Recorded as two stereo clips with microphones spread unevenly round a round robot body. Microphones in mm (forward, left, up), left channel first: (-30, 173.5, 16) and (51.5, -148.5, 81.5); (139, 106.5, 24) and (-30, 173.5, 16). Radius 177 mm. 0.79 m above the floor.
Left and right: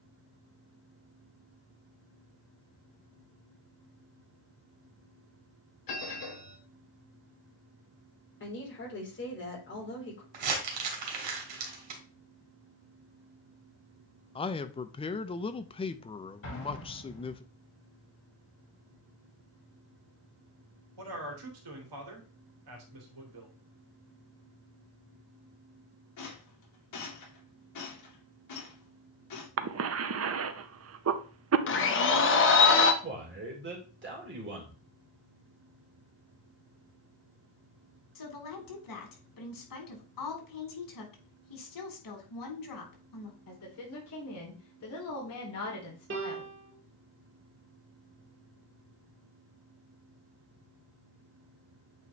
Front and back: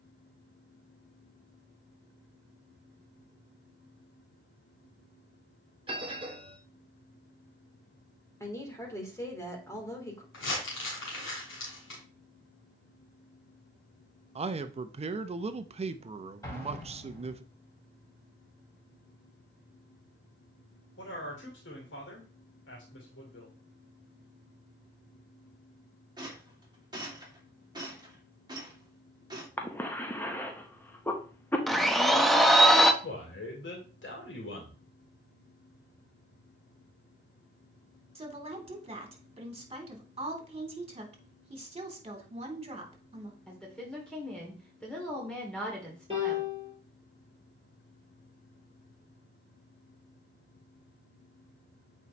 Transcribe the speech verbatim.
I need hardly say that, although he I have prepared a little paper of much significance. What are our troops doing, Father? Asked Miss Woodville. Why, the dowdy one. So the lad did that, but in spite of all the pains he took, he still spilled one drop on the... As the fiddler came in, the little old man nodded and smiled.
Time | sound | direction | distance
5.9 | a bell | 100° left | 2.5 m
8.4 | a woman speaking | 50° left | 3.5 m
10.3 | crumpling | 65° right | 2.5 m
14.3 | a man speaking | 150° left | 0.6 m
16.4 | an explosion | 50° left | 5.5 m
21.0 | a man speaking | 55° right | 2.5 m
26.2 | a rattle | 95° left | 2 m
29.6 | a cough | 95° right | 0.7 m
31.7 | a blender | 70° left | 1.2 m
33.0 | a man speaking | 15° right | 3 m
38.1 | a woman speaking | 105° left | 3 m
43.5 | a woman speaking | 65° left | 2.5 m
46.1 | a piano | 130° right | 1.6 m